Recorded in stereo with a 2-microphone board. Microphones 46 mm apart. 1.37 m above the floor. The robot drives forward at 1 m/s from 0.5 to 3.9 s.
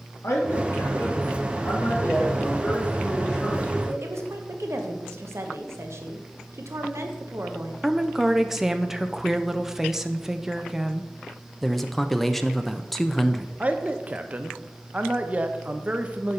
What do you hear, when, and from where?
0.2 s a man speaking: 85° left, 1.9 m; by 3.9 s 30° left (ahead or behind), 4 m
4.0 s a woman speaking: 70° right (ahead or behind), 1.1 m
7.8 s a woman speaking: 10° right (ahead or behind), 0.6 m
11.6 s a man speaking: 5° left (ahead or behind), 0.6 m
13.6 s a man speaking: 30° right (ahead or behind), 0.7 m